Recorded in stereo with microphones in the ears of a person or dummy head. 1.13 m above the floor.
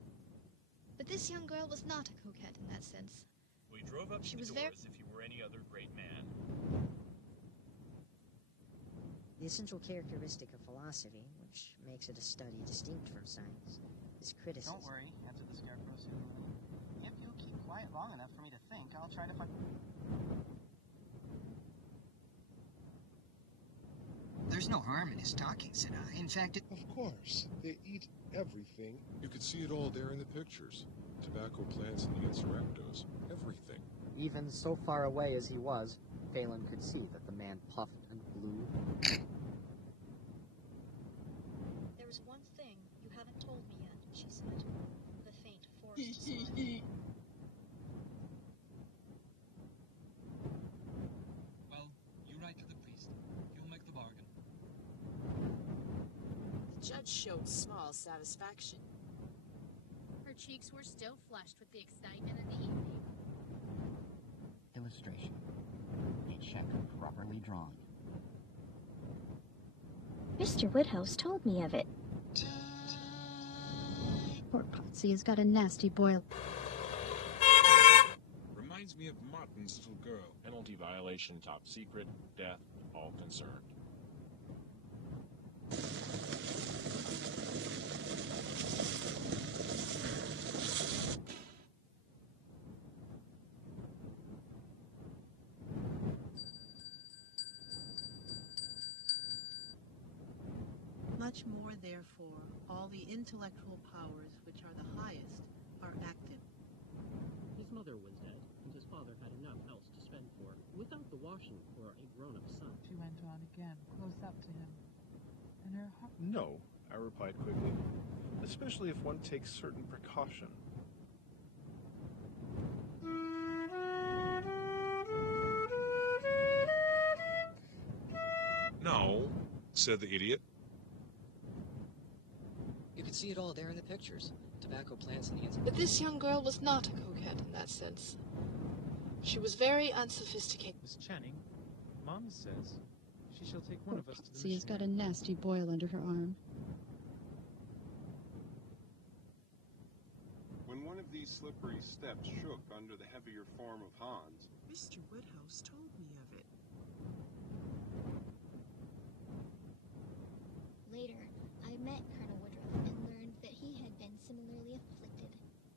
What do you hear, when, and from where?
1.0 s a woman speaking: 50° right (ahead or behind)
3.7 s a man speaking: 55° right (ahead or behind)
9.4 s a man speaking: 15° left (ahead or behind)
14.7 s a man speaking: 20° right (ahead or behind)
24.5 s a man speaking: 75° right (ahead or behind)
26.7 s a man speaking: 30° left (ahead or behind)
29.2 s a man speaking: 30° left (ahead or behind)
34.1 s a man speaking: 15° right (ahead or behind)
39.0 s a camera shutter: 5° left (ahead or behind)
42.0 s a woman speaking: 50° right (ahead or behind)
46.0 s laughter: 55° left (ahead or behind)
51.7 s a man speaking: 65° right (ahead or behind)
56.7 s a woman speaking: 85° left
60.2 s a woman speaking: 70° left (ahead or behind)
64.7 s a man speaking: 30° left (ahead or behind)
70.4 s a woman speaking: 5° left (ahead or behind)
72.3 s singing: 45° left (ahead or behind)
74.5 s a woman speaking: 85° left
76.3 s a car horn: 45° left (ahead or behind)
78.5 s a man speaking: 55° left (ahead or behind)
80.4 s a man speaking: 30° right (ahead or behind)
85.7 s boiling: 55° right (ahead or behind)
91.3 s an explosion: 50° right (ahead or behind)
96.4 s a bell: 65° left (ahead or behind)
101.2 s a woman speaking: 80° right
107.6 s a woman speaking: 30° right (ahead or behind)
112.8 s a woman speaking: 10° left (ahead or behind)
116.2 s a man speaking: 45° left (ahead or behind)
123.0 s a flute: 15° left (ahead or behind)
128.8 s a man speaking: 60° right (ahead or behind)
133.0 s a man speaking: 25° left (ahead or behind)
135.7 s a woman speaking: 35° right (ahead or behind)
140.8 s a man speaking: 45° left (ahead or behind)
143.9 s a woman speaking: 30° right (ahead or behind)
150.7 s a man speaking: 15° right (ahead or behind)
154.7 s a woman speaking: 70° right (ahead or behind)
160.9 s a woman speaking: 45° left (ahead or behind)